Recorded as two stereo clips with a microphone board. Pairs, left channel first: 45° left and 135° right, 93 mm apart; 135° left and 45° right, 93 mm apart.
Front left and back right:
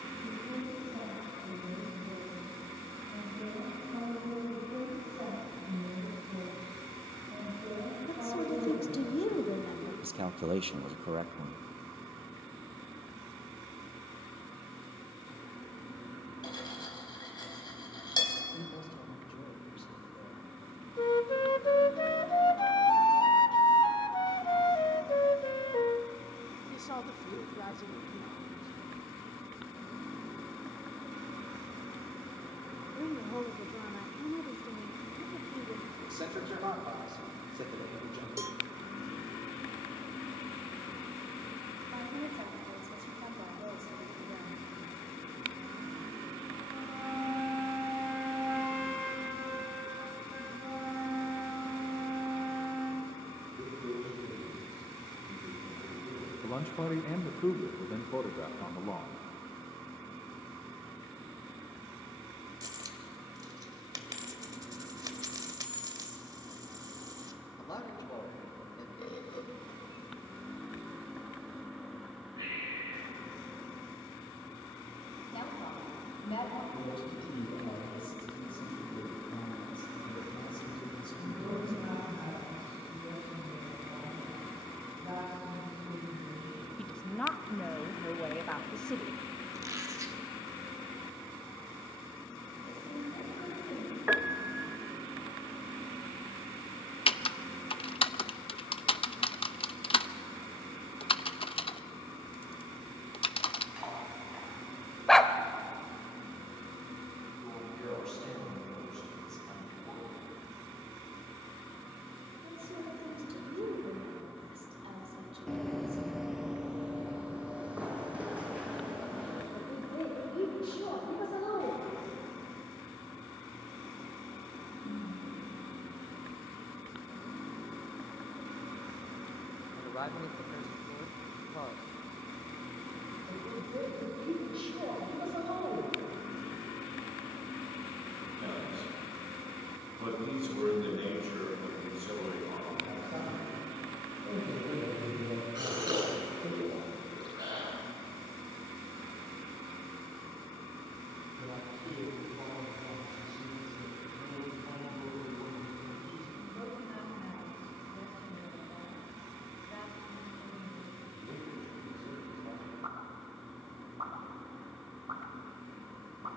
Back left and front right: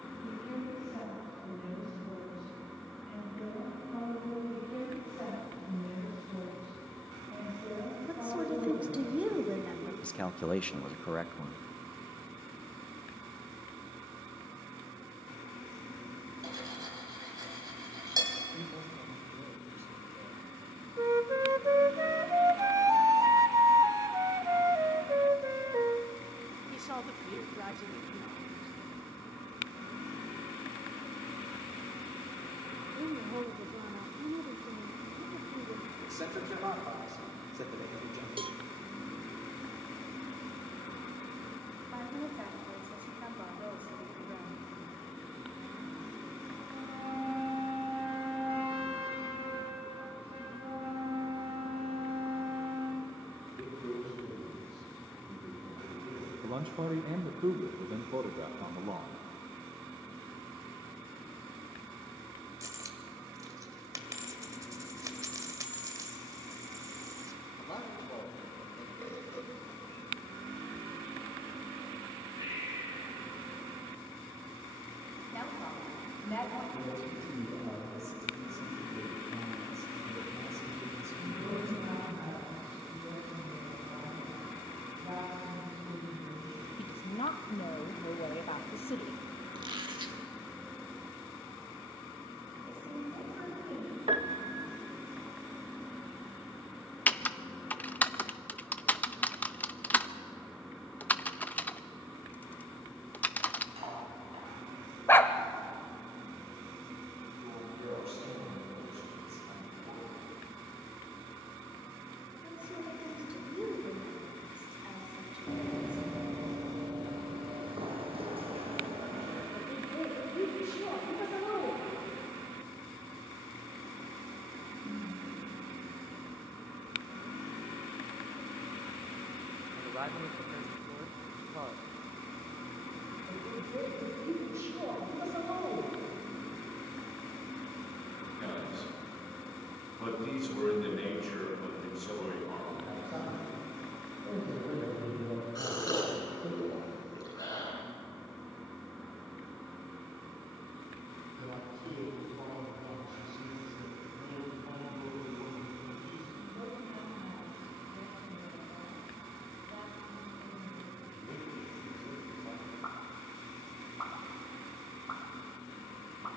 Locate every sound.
0.2 s a woman speaking: 130° right, 8.5 m
4.5 s a woman speaking: 110° right, 6.5 m
8.1 s a woman speaking: 30° left, 1.5 m
10.0 s a man speaking: 145° right, 0.5 m
16.4 s cutlery clinking: 5° left, 4 m
18.5 s a man speaking: 20° left, 1.9 m
21.0 s a flute: 10° left, 0.5 m
26.7 s a woman speaking: 35° left, 0.7 m
33.0 s a woman speaking: 35° right, 0.6 m
36.0 s a man speaking: 95° right, 3 m
38.4 s a cowbell: 75° right, 0.6 m
41.9 s a woman speaking: 120° right, 2.5 m
46.7 s a flute: 65° right, 5.5 m
53.4 s a man speaking: 110° right, 9 m
56.4 s a man speaking: 20° right, 0.9 m
62.6 s a dropped coin: 95° right, 1.6 m
67.6 s a man speaking: 90° left, 3 m
69.0 s a bird: 75° left, 2.5 m
72.4 s breathing: 90° right, 5.5 m
75.3 s a woman speaking: 65° left, 6 m
76.7 s a man speaking: 15° left, 5.5 m
81.2 s a woman speaking: 85° right, 9.5 m
86.8 s a woman speaking: 125° left, 0.9 m
89.5 s a squeak: 80° right, 1.3 m
92.7 s a woman speaking: 20° left, 9 m
94.1 s a piano: 65° right, 1.2 m
97.1 s typing on a keyboard: 65° left, 0.5 m
103.8 s cutlery clinking: 55° right, 5.5 m
105.1 s a dog barking: 130° left, 0.9 m
107.3 s a man speaking: 40° right, 8.5 m
112.4 s a woman speaking: 125° right, 4 m
115.5 s running footsteps: 125° left, 1.2 m; by 119.4 s 60° right, 4.5 m
119.5 s a woman speaking: 75° left, 4 m
124.8 s a ringtone: 40° left, 4.5 m
129.8 s a man speaking: 5° left, 1.0 m
133.3 s a woman speaking: 105° right, 5.5 m
138.4 s a man speaking: 135° right, 7.5 m
142.8 s a man speaking: 115° right, 5.5 m
145.6 s a gasp: 175° right, 10 m
151.4 s a man speaking: 85° right, 7 m
156.4 s a woman speaking: 30° right, 4.5 m
161.0 s a man speaking: 125° right, 7.5 m
162.8 s a pop: 140° right, 5.5 m